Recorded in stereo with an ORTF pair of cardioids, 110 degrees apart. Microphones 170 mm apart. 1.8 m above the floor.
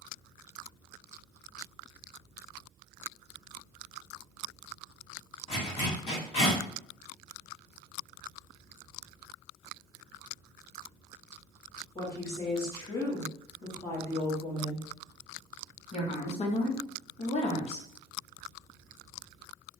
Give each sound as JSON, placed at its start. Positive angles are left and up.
{"t": 5.5, "sound": "a zipper", "azimuth_deg": 40, "distance_m": 1.5}
{"t": 11.9, "sound": "a woman speaking", "azimuth_deg": 15, "distance_m": 1.1}
{"t": 15.9, "sound": "a woman speaking", "azimuth_deg": 40, "distance_m": 0.9}